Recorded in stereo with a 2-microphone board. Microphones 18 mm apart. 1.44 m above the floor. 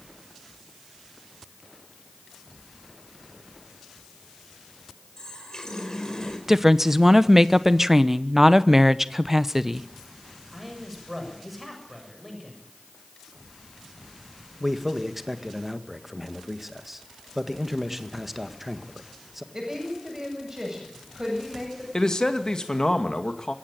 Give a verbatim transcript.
Difference is one of makeup and training, not of marriage capacity. I am his brother, his half-brother, Lincoln. We fully expected an outbreak from him at recess, but the intermission passed off tranquilly. So if he used to be a magician, could he make the... It is said that these phenomena were called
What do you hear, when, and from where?
5.2 s a running tap: 40° left (ahead or behind), 4 m
6.5 s a woman speaking: 15° right (ahead or behind), 1.0 m
10.5 s a man speaking: centre (ahead or behind), 7 m
14.6 s a man speaking: 10° right (ahead or behind), 1.8 m
19.5 s a woman speaking: 25° right (ahead or behind), 8 m
21.9 s a man speaking: 45° left (ahead or behind), 2 m